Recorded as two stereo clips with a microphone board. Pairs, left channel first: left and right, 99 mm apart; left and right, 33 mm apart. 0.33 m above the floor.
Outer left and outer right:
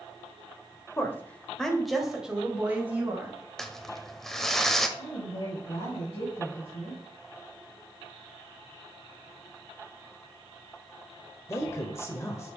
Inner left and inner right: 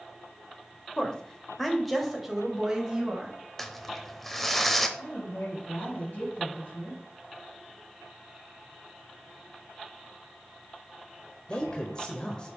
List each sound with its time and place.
1.0 s a woman speaking: 25° left (ahead or behind), 1.0 m; by 3.4 s 20° right (ahead or behind), 2 m
3.6 s crumpling: 5° left (ahead or behind), 0.7 m
5.0 s a woman speaking: 55° left (ahead or behind), 2 m
11.5 s a man speaking: 25° left (ahead or behind), 0.9 m